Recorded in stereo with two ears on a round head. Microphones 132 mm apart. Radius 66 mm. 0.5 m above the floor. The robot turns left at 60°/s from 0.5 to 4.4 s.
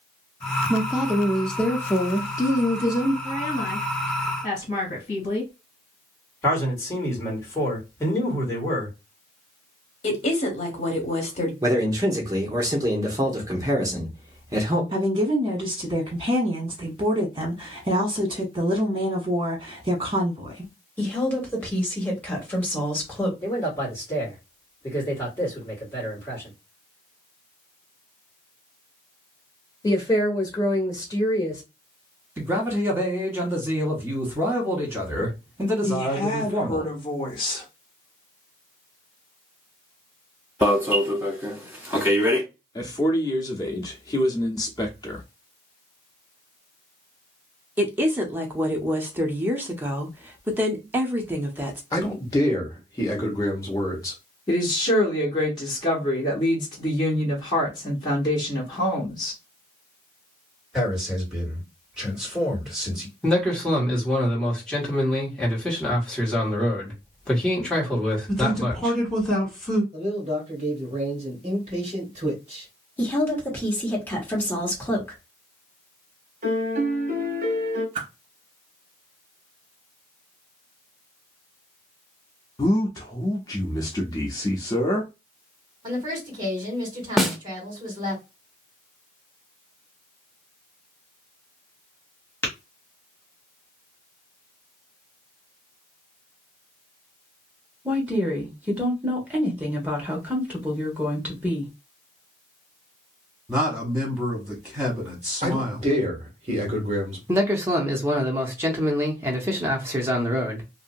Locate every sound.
0.7 s a woman speaking: 15° right (ahead or behind), 0.7 m; by 3.1 s 20° left (ahead or behind), 0.7 m
3.2 s a woman speaking: 130° left, 2.0 m; by 5.5 s 60° left, 2.0 m
6.4 s a man speaking: 20° left (ahead or behind), 1.8 m
10.0 s a woman speaking: 45° left (ahead or behind), 1.2 m
11.6 s a man speaking: 20° right (ahead or behind), 1.1 m
14.9 s a woman speaking: 30° right (ahead or behind), 0.9 m
21.0 s a woman speaking: 10° left (ahead or behind), 1.7 m
23.4 s a man speaking: 15° left (ahead or behind), 1.7 m
29.8 s a woman speaking: 25° left (ahead or behind), 0.9 m
32.4 s a man speaking: 15° right (ahead or behind), 1.3 m
35.8 s a woman speaking: 35° left (ahead or behind), 1.3 m
40.6 s an alarm: 10° right (ahead or behind), 1.1 m
42.8 s a man speaking: 25° left (ahead or behind), 0.8 m
47.8 s a woman speaking: 15° right (ahead or behind), 0.8 m
51.9 s a man speaking: 20° left (ahead or behind), 1.2 m
54.5 s a woman speaking: 30° left (ahead or behind), 1.4 m
60.7 s a man speaking: 5° right (ahead or behind), 2 m
63.2 s a man speaking: 5° left (ahead or behind), 1.5 m
68.3 s a woman speaking: 5° left (ahead or behind), 2.5 m
69.9 s a man speaking: 40° right (ahead or behind), 1.8 m
73.0 s a woman speaking: 15° left (ahead or behind), 1.5 m
76.4 s a piano: 50° right (ahead or behind), 1.1 m
78.0 s a whoosh: 35° right (ahead or behind), 1.1 m
82.6 s a man speaking: 25° left (ahead or behind), 0.8 m
85.8 s a woman speaking: 30° right (ahead or behind), 2.0 m
87.2 s a snare drum: centre (ahead or behind), 0.6 m
92.4 s tapping: 15° left (ahead or behind), 1.3 m
97.8 s a woman speaking: 10° right (ahead or behind), 1.2 m
103.5 s a man speaking: 5° right (ahead or behind), 1.1 m
105.4 s a man speaking: 40° right (ahead or behind), 1.2 m
107.3 s a man speaking: 15° right (ahead or behind), 0.7 m